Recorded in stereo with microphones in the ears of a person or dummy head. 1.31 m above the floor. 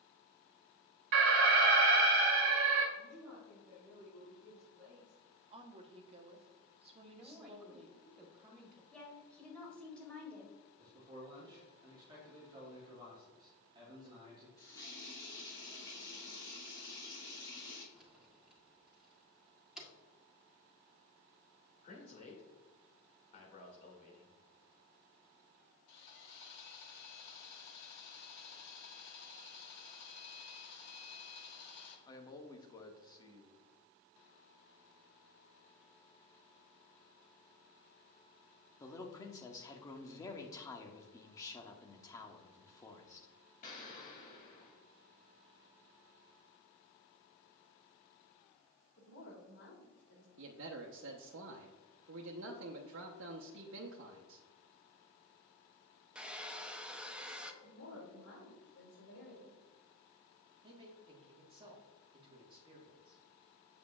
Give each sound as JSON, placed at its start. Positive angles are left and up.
{"t": 1.1, "sound": "an alarm", "side_deg": -50, "distance_m": 1.3}
{"t": 3.0, "sound": "a woman speaking", "side_deg": -5, "distance_m": 3.0}
{"t": 5.5, "sound": "a woman speaking", "side_deg": -30, "distance_m": 0.9}
{"t": 7.0, "sound": "a woman speaking", "side_deg": -15, "distance_m": 1.9}
{"t": 8.9, "sound": "a woman speaking", "side_deg": 10, "distance_m": 2.5}
{"t": 10.8, "sound": "a man speaking", "side_deg": -20, "distance_m": 2.0}
{"t": 14.6, "sound": "a running tap", "side_deg": 20, "distance_m": 1.9}
{"t": 17.9, "sound": "keys jangling", "side_deg": -5, "distance_m": 1.5}
{"t": 21.8, "sound": "a man speaking", "side_deg": 45, "distance_m": 2.0}
{"t": 25.9, "sound": "sawing", "side_deg": 65, "distance_m": 1.6}
{"t": 32.1, "sound": "a man speaking", "side_deg": 25, "distance_m": 1.0}
{"t": 38.8, "sound": "a man speaking", "side_deg": 20, "distance_m": 1.0}
{"t": 43.6, "sound": "an explosion", "side_deg": 50, "distance_m": 2.5}
{"t": 49.0, "sound": "a woman speaking", "side_deg": 90, "distance_m": 3.0}
{"t": 50.4, "sound": "a man speaking", "side_deg": -80, "distance_m": 0.9}
{"t": 56.1, "sound": "a hair dryer", "side_deg": -5, "distance_m": 0.5}
{"t": 57.6, "sound": "a woman speaking", "side_deg": 85, "distance_m": 3.0}
{"t": 60.6, "sound": "a man speaking", "side_deg": -25, "distance_m": 1.5}